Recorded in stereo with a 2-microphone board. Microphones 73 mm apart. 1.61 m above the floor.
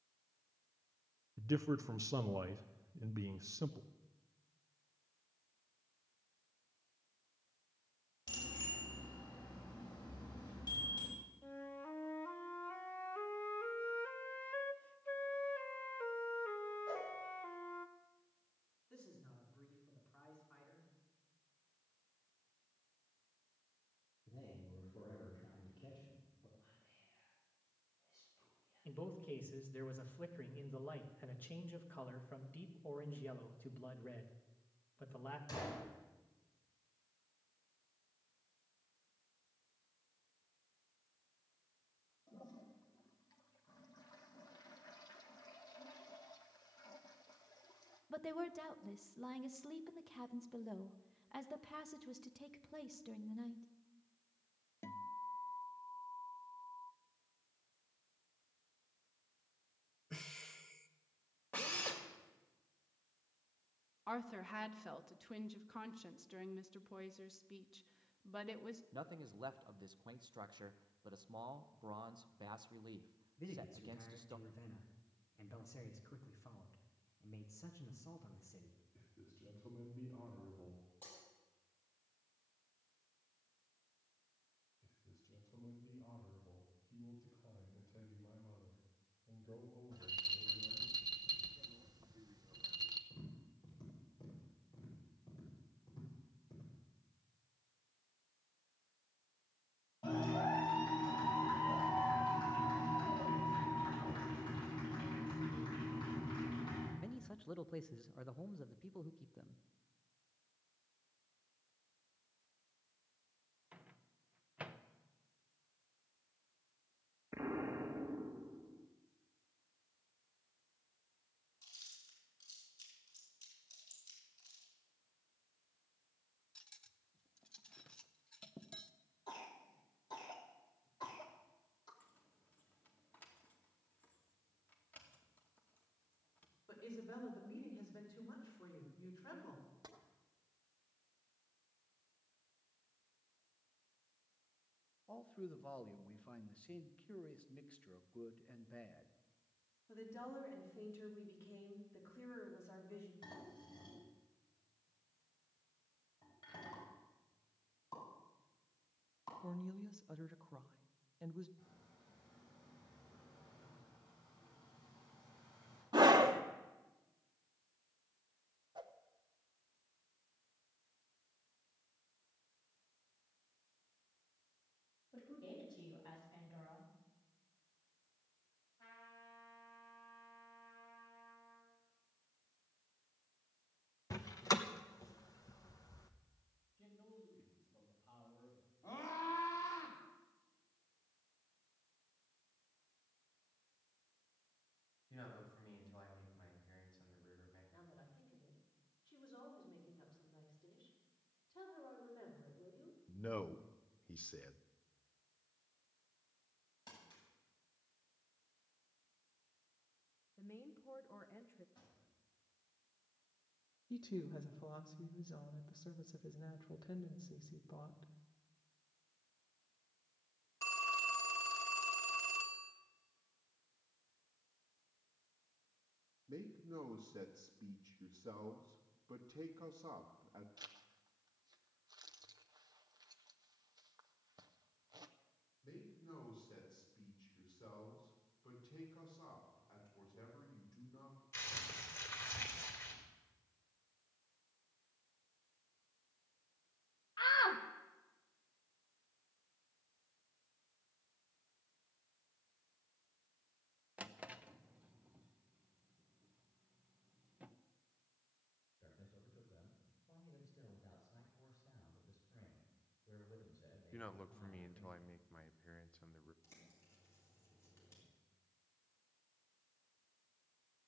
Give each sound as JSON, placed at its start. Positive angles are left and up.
{"t": 1.4, "sound": "a man speaking", "side_deg": -45, "distance_m": 0.6}
{"t": 8.3, "sound": "a bicycle bell", "side_deg": 70, "distance_m": 5.5}
{"t": 11.4, "sound": "a flute", "side_deg": 20, "distance_m": 0.8}
{"t": 16.9, "sound": "a whoosh", "side_deg": 85, "distance_m": 7.5}
{"t": 18.9, "sound": "a man speaking", "side_deg": 15, "distance_m": 5.5}
{"t": 24.3, "sound": "a man speaking", "side_deg": 85, "distance_m": 4.5}
{"t": 26.6, "sound": "whispering", "side_deg": 40, "distance_m": 8.5}
{"t": 28.9, "sound": "a man speaking", "side_deg": 25, "distance_m": 1.9}
{"t": 35.5, "sound": "a gunshot", "side_deg": 60, "distance_m": 4.5}
{"t": 42.3, "sound": "a toilet flushing", "side_deg": 60, "distance_m": 1.5}
{"t": 48.1, "sound": "a woman speaking", "side_deg": 0, "distance_m": 0.9}
{"t": 54.8, "sound": "a guitar", "side_deg": 30, "distance_m": 0.5}
{"t": 60.1, "sound": "breathing", "side_deg": 5, "distance_m": 0.8}
{"t": 61.5, "sound": "a drill", "side_deg": 30, "distance_m": 2.0}
{"t": 64.1, "sound": "a woman speaking", "side_deg": -5, "distance_m": 1.0}
{"t": 68.9, "sound": "a man speaking", "side_deg": -75, "distance_m": 0.7}
{"t": 73.4, "sound": "a man speaking", "side_deg": 40, "distance_m": 1.6}
{"t": 78.9, "sound": "a man speaking", "side_deg": 25, "distance_m": 3.5}
{"t": 81.0, "sound": "breaking glass", "side_deg": 25, "distance_m": 8.0}
{"t": 84.8, "sound": "a man speaking", "side_deg": 50, "distance_m": 7.5}
{"t": 89.9, "sound": "a rattle", "side_deg": -60, "distance_m": 0.8}
{"t": 93.1, "sound": "tapping", "side_deg": 85, "distance_m": 6.0}
{"t": 100.0, "sound": "a clap", "side_deg": 85, "distance_m": 9.0}
{"t": 107.0, "sound": "a man speaking", "side_deg": 10, "distance_m": 0.7}
{"t": 113.7, "sound": "a microwave", "side_deg": -15, "distance_m": 0.7}
{"t": 117.3, "sound": "an explosion", "side_deg": -40, "distance_m": 1.2}
{"t": 121.6, "sound": "chewing", "side_deg": 60, "distance_m": 5.5}
{"t": 126.5, "sound": "cutlery clinking", "side_deg": 10, "distance_m": 0.7}
{"t": 129.3, "sound": "a cough", "side_deg": 75, "distance_m": 4.0}
{"t": 132.0, "sound": "keys jangling", "side_deg": 25, "distance_m": 2.0}
{"t": 136.7, "sound": "a woman speaking", "side_deg": 65, "distance_m": 5.5}
{"t": 139.8, "sound": "tapping", "side_deg": -65, "distance_m": 1.5}
{"t": 145.1, "sound": "a man speaking", "side_deg": 20, "distance_m": 1.0}
{"t": 149.9, "sound": "a woman speaking", "side_deg": 35, "distance_m": 4.0}
{"t": 153.2, "sound": "dishes clattering", "side_deg": 80, "distance_m": 5.0}
{"t": 156.7, "sound": "a pop", "side_deg": 55, "distance_m": 6.5}
{"t": 159.3, "sound": "a woman speaking", "side_deg": -10, "distance_m": 0.7}
{"t": 161.6, "sound": "a squeak", "side_deg": 80, "distance_m": 10.0}
{"t": 165.9, "sound": "a scream", "side_deg": -65, "distance_m": 1.3}
{"t": 168.8, "sound": "a whoosh", "side_deg": -85, "distance_m": 0.8}
{"t": 175.1, "sound": "a woman speaking", "side_deg": 75, "distance_m": 9.0}
{"t": 178.8, "sound": "a trumpet", "side_deg": 55, "distance_m": 10.0}
{"t": 184.1, "sound": "a door slam", "side_deg": 50, "distance_m": 1.0}
{"t": 186.8, "sound": "a man speaking", "side_deg": 40, "distance_m": 7.0}
{"t": 188.8, "sound": "a scream", "side_deg": 50, "distance_m": 5.0}
{"t": 195.1, "sound": "a man speaking", "side_deg": 80, "distance_m": 7.0}
{"t": 197.7, "sound": "a woman speaking", "side_deg": 85, "distance_m": 5.5}
{"t": 203.1, "sound": "a man speaking", "side_deg": 15, "distance_m": 0.8}
{"t": 206.9, "sound": "crumpling", "side_deg": 80, "distance_m": 6.5}
{"t": 210.4, "sound": "a woman speaking", "side_deg": 35, "distance_m": 1.0}
{"t": 211.8, "sound": "a pop", "side_deg": 85, "distance_m": 7.5}
{"t": 213.9, "sound": "a woman speaking", "side_deg": 75, "distance_m": 1.5}
{"t": 220.6, "sound": "a phone ringing", "side_deg": 45, "distance_m": 2.0}
{"t": 226.3, "sound": "a man speaking", "side_deg": -75, "distance_m": 1.2}
{"t": 230.6, "sound": "a zipper", "side_deg": -60, "distance_m": 0.7}
{"t": 235.6, "sound": "a man speaking", "side_deg": 80, "distance_m": 6.5}
{"t": 241.3, "sound": "crumpling", "side_deg": 40, "distance_m": 3.0}
{"t": 247.2, "sound": "a shout", "side_deg": 70, "distance_m": 0.8}
{"t": 254.0, "sound": "a drawer", "side_deg": -20, "distance_m": 0.7}
{"t": 258.8, "sound": "a man speaking", "side_deg": 50, "distance_m": 8.0}
{"t": 263.9, "sound": "a man speaking", "side_deg": 15, "distance_m": 0.7}
{"t": 266.4, "sound": "a bird", "side_deg": 35, "distance_m": 4.5}